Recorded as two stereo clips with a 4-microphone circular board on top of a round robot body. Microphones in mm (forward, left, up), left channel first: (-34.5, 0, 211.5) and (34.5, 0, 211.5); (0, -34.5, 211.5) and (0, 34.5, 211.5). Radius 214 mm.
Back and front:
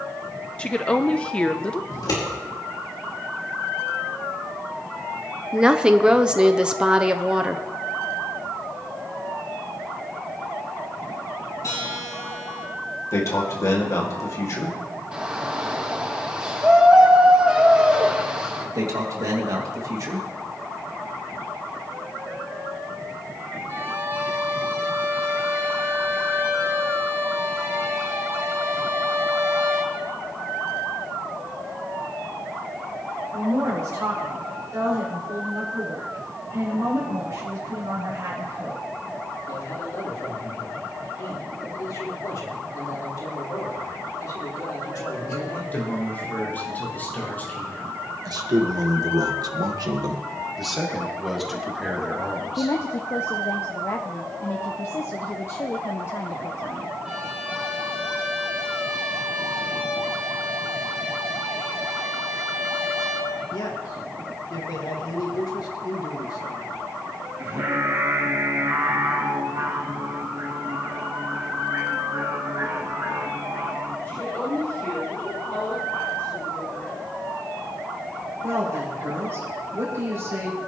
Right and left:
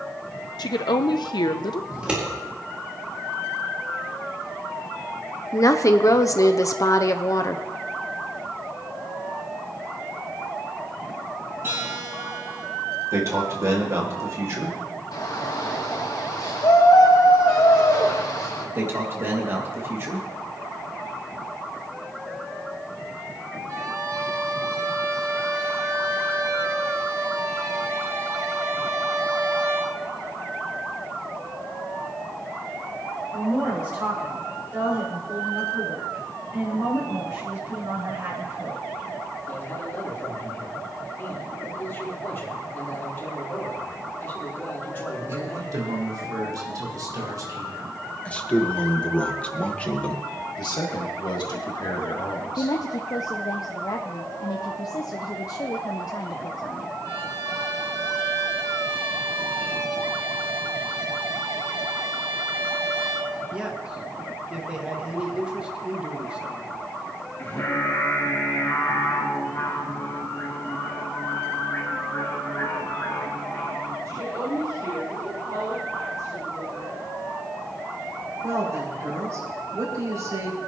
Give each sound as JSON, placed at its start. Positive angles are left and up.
{"t": 0.6, "sound": "a woman speaking", "azimuth_deg": -105, "distance_m": 0.6}
{"t": 1.9, "sound": "scissors", "azimuth_deg": 160, "distance_m": 4.5}
{"t": 5.5, "sound": "a woman speaking", "azimuth_deg": -75, "distance_m": 0.8}
{"t": 11.6, "sound": "a guitar", "azimuth_deg": 140, "distance_m": 4.5}
{"t": 13.1, "sound": "a man speaking", "azimuth_deg": 135, "distance_m": 2.5}
{"t": 15.1, "sound": "a shout", "azimuth_deg": -75, "distance_m": 3.5}
{"t": 18.8, "sound": "a man speaking", "azimuth_deg": 35, "distance_m": 2.5}
{"t": 23.7, "sound": "a violin", "azimuth_deg": 50, "distance_m": 5.5}
{"t": 33.3, "sound": "a woman speaking", "azimuth_deg": 45, "distance_m": 4.0}
{"t": 39.5, "sound": "a man speaking", "azimuth_deg": -155, "distance_m": 4.0}
{"t": 45.3, "sound": "a man speaking", "azimuth_deg": 115, "distance_m": 5.0}
{"t": 48.2, "sound": "a man speaking", "azimuth_deg": -20, "distance_m": 1.6}
{"t": 50.6, "sound": "a man speaking", "azimuth_deg": -90, "distance_m": 2.5}
{"t": 52.6, "sound": "a woman speaking", "azimuth_deg": -125, "distance_m": 0.5}
{"t": 57.0, "sound": "a violin", "azimuth_deg": 80, "distance_m": 4.0}
{"t": 63.5, "sound": "a man speaking", "azimuth_deg": 160, "distance_m": 2.0}
{"t": 67.4, "sound": "singing", "azimuth_deg": -35, "distance_m": 3.0}
{"t": 74.0, "sound": "a woman speaking", "azimuth_deg": 120, "distance_m": 6.0}
{"t": 78.4, "sound": "a woman speaking", "azimuth_deg": 45, "distance_m": 6.5}